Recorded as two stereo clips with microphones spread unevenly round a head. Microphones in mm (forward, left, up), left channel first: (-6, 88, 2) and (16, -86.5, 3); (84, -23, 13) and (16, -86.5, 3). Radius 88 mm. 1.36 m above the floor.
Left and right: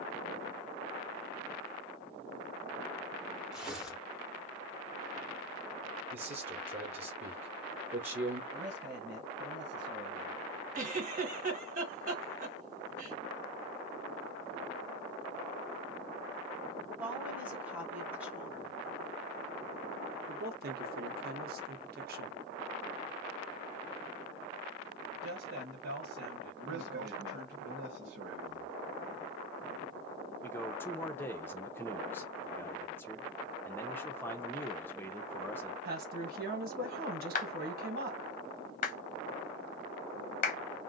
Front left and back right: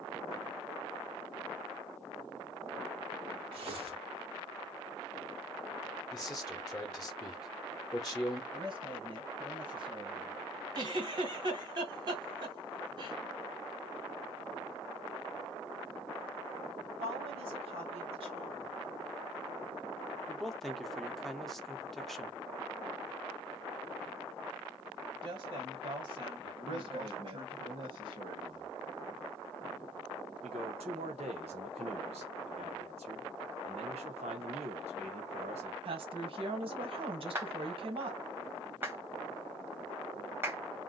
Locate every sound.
3.5 s tearing paper: 170° right, 1.0 m
6.1 s a man speaking: 35° right, 1.0 m
8.5 s a man speaking: 110° right, 1.6 m
10.8 s a giggle: 115° right, 1.8 m
17.0 s a woman speaking: 165° right, 1.2 m
20.3 s a man speaking: 45° right, 0.9 m
25.2 s a woman speaking: 100° right, 1.2 m
26.6 s a man speaking: 100° right, 1.2 m
30.4 s a man speaking: 175° left, 0.6 m
35.9 s a woman speaking: 120° right, 1.5 m
37.4 s a clap: 145° left, 0.7 m